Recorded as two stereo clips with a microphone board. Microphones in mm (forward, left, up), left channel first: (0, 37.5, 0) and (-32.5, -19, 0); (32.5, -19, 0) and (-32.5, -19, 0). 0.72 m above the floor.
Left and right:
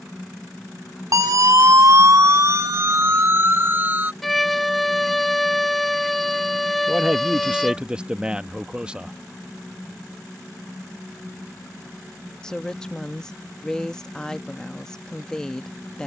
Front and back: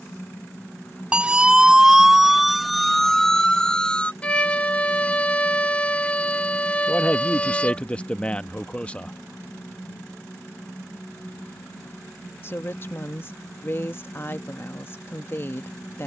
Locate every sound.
1.1 s a siren: 110° right; by 4.1 s 70° right
4.2 s a violin: 25° right
6.9 s a man speaking: 60° right
12.4 s a woman speaking: 15° right